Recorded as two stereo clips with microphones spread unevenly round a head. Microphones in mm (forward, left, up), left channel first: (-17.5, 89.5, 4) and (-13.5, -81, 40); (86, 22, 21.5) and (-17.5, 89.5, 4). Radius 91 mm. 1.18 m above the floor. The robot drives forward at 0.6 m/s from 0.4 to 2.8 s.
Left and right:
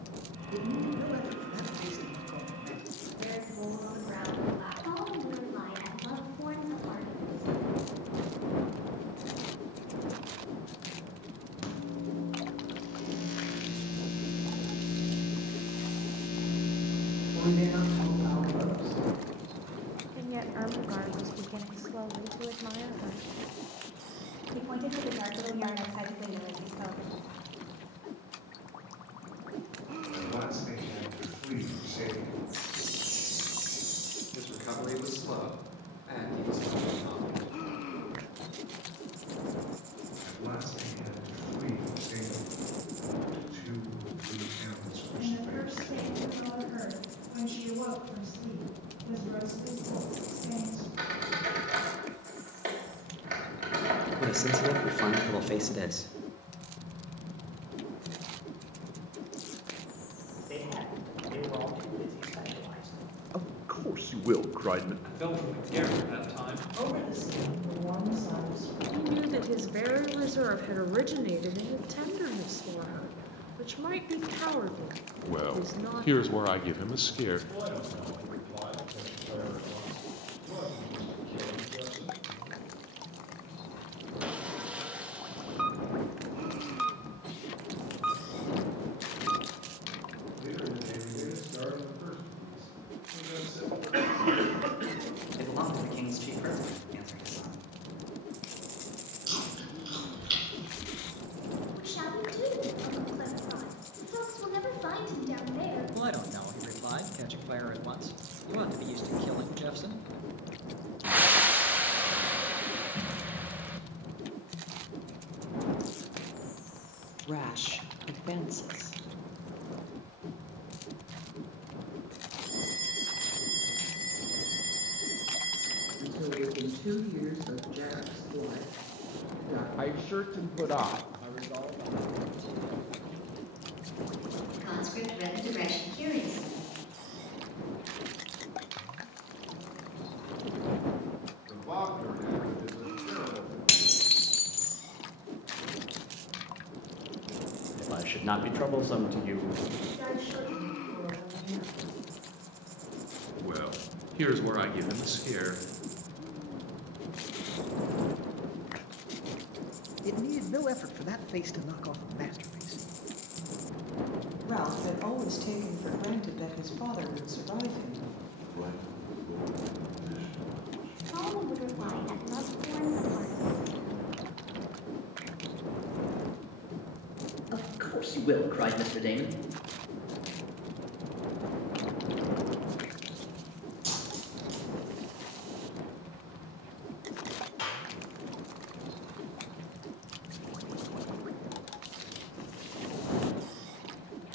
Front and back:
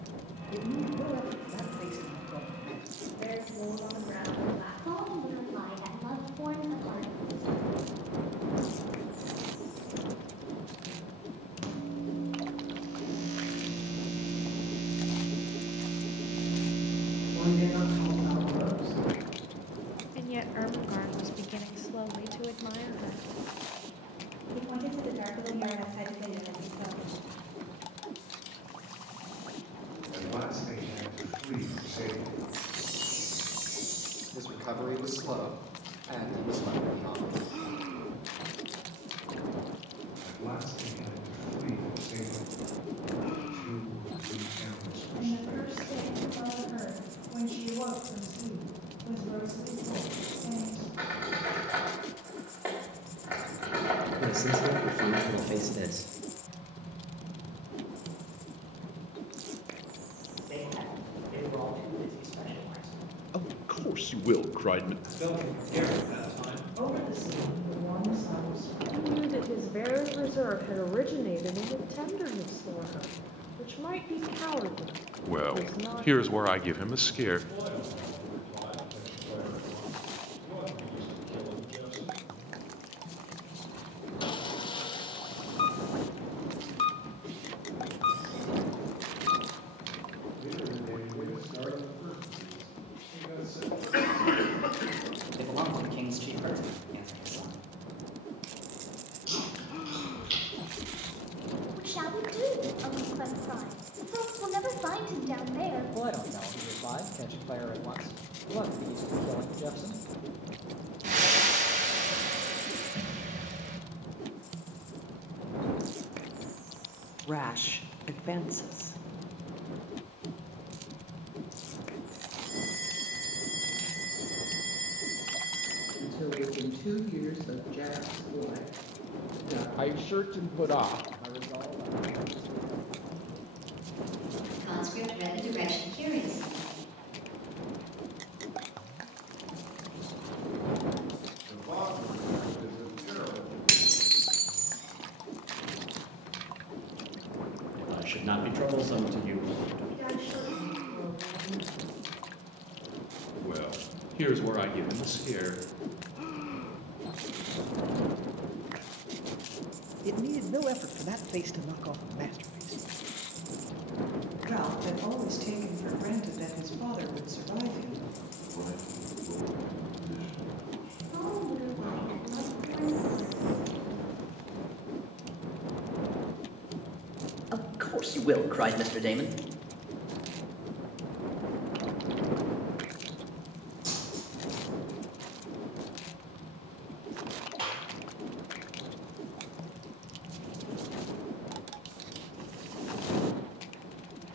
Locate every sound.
0.5 s a man speaking: 80° right, 1.2 m; by 2.8 s 135° right, 1.6 m
3.1 s a woman speaking: 75° right, 1.8 m
4.8 s a woman speaking: 95° left, 2.5 m
11.6 s a microwave: 130° left, 1.9 m
17.4 s a man speaking: 155° right, 5 m
20.1 s a woman speaking: 10° right, 0.6 m
24.5 s a woman speaking: 155° right, 2 m
30.1 s a man speaking: 125° right, 6 m
32.5 s a chime: 115° right, 5.5 m
34.3 s a man speaking: 85° left, 2.5 m
40.2 s a man speaking: 105° right, 3 m
45.2 s a woman speaking: 95° right, 6.5 m
51.0 s a squeak: 130° right, 2 m
54.2 s a man speaking: straight behind, 1.0 m
60.5 s a man speaking: 175° right, 5 m
63.3 s a man speaking: 5° right, 0.6 m
65.0 s a man speaking: 175° right, 3.5 m
66.8 s a woman speaking: 165° right, 6 m
68.9 s a woman speaking: 115° right, 0.7 m
75.3 s a man speaking: 55° left, 0.6 m
77.5 s a man speaking: 155° right, 4.5 m
84.2 s sawing: 5° left, 0.5 m
85.6 s a camera shutter: 5° left, 0.6 m
90.4 s a man speaking: 110° right, 2.5 m
93.7 s a cough: 30° right, 0.7 m
95.4 s a man speaking: 105° left, 2.5 m
99.3 s chewing: 150° right, 4 m
101.8 s a woman speaking: 65° left, 2.5 m
105.9 s a man speaking: 110° right, 0.8 m
111.0 s breathing: 170° right, 0.7 m
117.3 s a woman speaking: 45° left, 0.8 m
122.4 s a bell: 135° right, 7 m
126.0 s a woman speaking: 65° right, 1.2 m
129.8 s a woman speaking: 10° left, 0.5 m
131.2 s a man speaking: 145° right, 1.2 m
134.5 s a woman speaking: 120° left, 6 m
141.5 s a man speaking: 170° right, 3.5 m
143.7 s dishes clattering: 150° left, 0.5 m
147.8 s a man speaking: 170° left, 1.2 m
149.9 s a woman speaking: 160° right, 5 m
153.4 s a man speaking: 70° right, 1.0 m
160.1 s a man speaking: 120° left, 0.7 m
164.4 s a woman speaking: 155° left, 2 m
168.4 s a man speaking: 105° right, 6.5 m
171.1 s a woman speaking: 175° left, 1.9 m
177.5 s a man speaking: 60° left, 2 m
183.8 s a dropped coin: 140° right, 4 m
187.6 s a clap: 100° left, 4 m